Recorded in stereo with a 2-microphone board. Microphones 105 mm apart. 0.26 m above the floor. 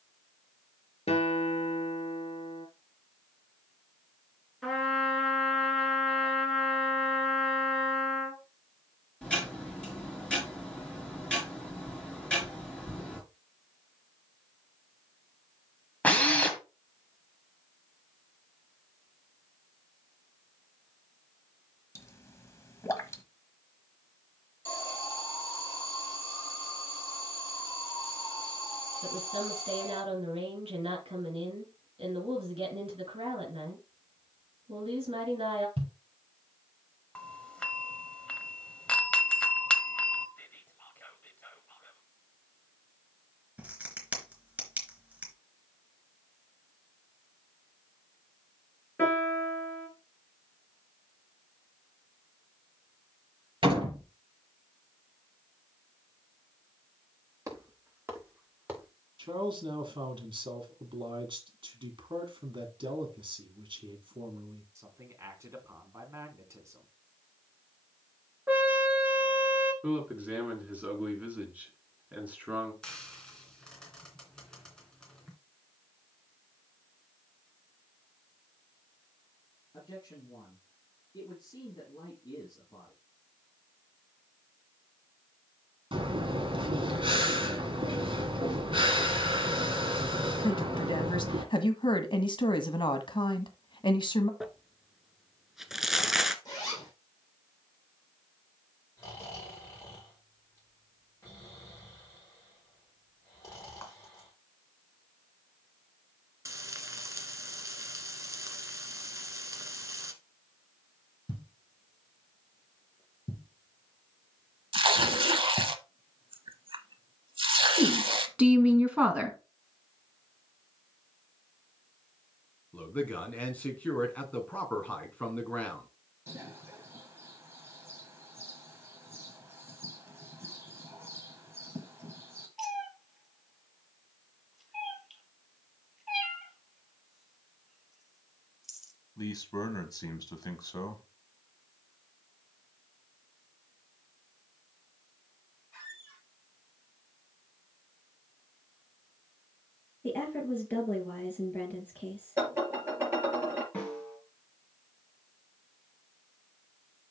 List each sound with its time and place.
1.1 s a guitar: 80° left, 1.6 m
4.6 s a trumpet: 5° left (ahead or behind), 3.5 m
9.2 s ticking: 10° left (ahead or behind), 4.5 m
16.0 s a drill: 15° left (ahead or behind), 1.9 m
21.9 s a pop: 25° left (ahead or behind), 1.2 m
24.6 s an alarm: 20° left (ahead or behind), 7 m
29.0 s a woman speaking: 65° right (ahead or behind), 3.5 m
35.8 s a thud: 60° right (ahead or behind), 4.5 m
37.1 s a doorbell: 10° left (ahead or behind), 1.4 m
40.4 s whispering: 20° left (ahead or behind), 1.1 m
43.6 s a crack: 15° right (ahead or behind), 3.5 m
49.0 s a piano: 20° left (ahead or behind), 4 m
53.6 s a door slam: 55° right (ahead or behind), 3.5 m
57.5 s footsteps: 30° right (ahead or behind), 4.5 m; by 58.9 s 15° right (ahead or behind), 4 m
59.2 s a man speaking: 50° right (ahead or behind), 2.5 m
64.8 s a man speaking: 25° right (ahead or behind), 2.5 m
68.5 s a trumpet: 15° right (ahead or behind), 1.4 m
69.8 s a man speaking: 15° right (ahead or behind), 3 m
72.8 s frying: 5° left (ahead or behind), 3 m
79.7 s a man speaking: 45° left (ahead or behind), 5 m
85.9 s breathing: 55° right (ahead or behind), 2.5 m
90.4 s a woman speaking: 50° left (ahead or behind), 1.5 m
94.4 s crumpling: 5° right (ahead or behind), 0.8 m
96.5 s a zipper: 35° left (ahead or behind), 5.5 m
99.0 s snoring: 25° left (ahead or behind), 7 m
103.8 s a clap: 25° left (ahead or behind), 2.5 m
106.5 s frying: 30° right (ahead or behind), 1.4 m
111.3 s a thud: 45° left (ahead or behind), 5.5 m
114.7 s tearing paper: 55° right (ahead or behind), 0.7 m
117.8 s a woman speaking: 15° right (ahead or behind), 2 m
122.7 s a man speaking: 15° left (ahead or behind), 2.5 m
126.3 s a bird: 25° right (ahead or behind), 1.9 m
132.6 s a cat meowing: centre (ahead or behind), 1.7 m
139.2 s a man speaking: 40° left (ahead or behind), 1.5 m
145.7 s a squeak: 20° left (ahead or behind), 6.5 m
150.0 s a woman speaking: 20° left (ahead or behind), 5 m
152.4 s dishes clattering: 25° right (ahead or behind), 3.5 m
153.7 s a snare drum: 15° left (ahead or behind), 3 m